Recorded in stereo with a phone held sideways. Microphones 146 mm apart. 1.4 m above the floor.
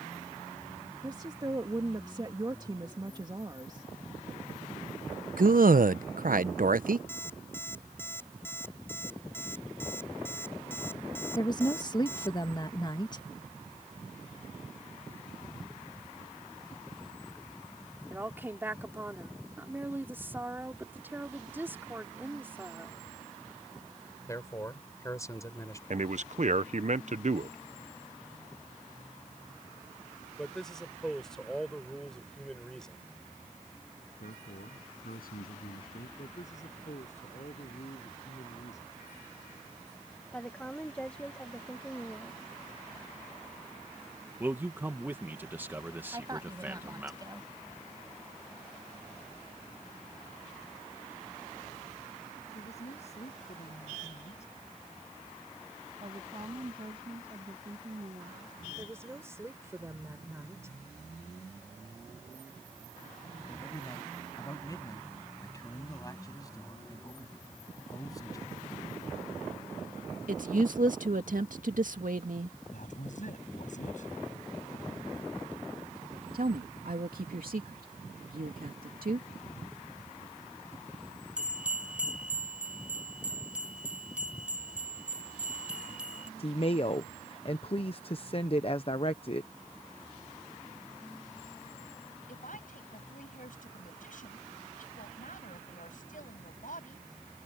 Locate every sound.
1.0 s a woman speaking: 30° right (ahead or behind)
5.4 s a man speaking: 75° right (ahead or behind)
7.1 s an alarm clock: 15° left (ahead or behind)
11.3 s a woman speaking: 30° left (ahead or behind)
18.1 s a woman speaking: 15° right (ahead or behind)
24.3 s a man speaking: 20° left (ahead or behind)
25.9 s a man speaking: 55° right (ahead or behind)
30.4 s a man speaking: 5° left (ahead or behind)
34.2 s a man speaking: 85° left
36.2 s a man speaking: 55° left (ahead or behind)
40.3 s a woman speaking: 10° left (ahead or behind)
44.4 s a man speaking: 15° right (ahead or behind)
46.1 s a woman speaking: 25° right (ahead or behind)
52.5 s a woman speaking: 50° left (ahead or behind)
56.0 s a woman speaking: 40° right (ahead or behind)
58.8 s a woman speaking: 20° right (ahead or behind)
63.5 s a man speaking: 25° left (ahead or behind)
70.3 s a woman speaking: 65° right (ahead or behind)
72.7 s a man speaking: 60° left (ahead or behind)
76.3 s a woman speaking: 85° right
81.4 s a bell: 10° right (ahead or behind)
86.4 s a woman speaking: 40° left (ahead or behind)
92.3 s a woman speaking: 65° left (ahead or behind)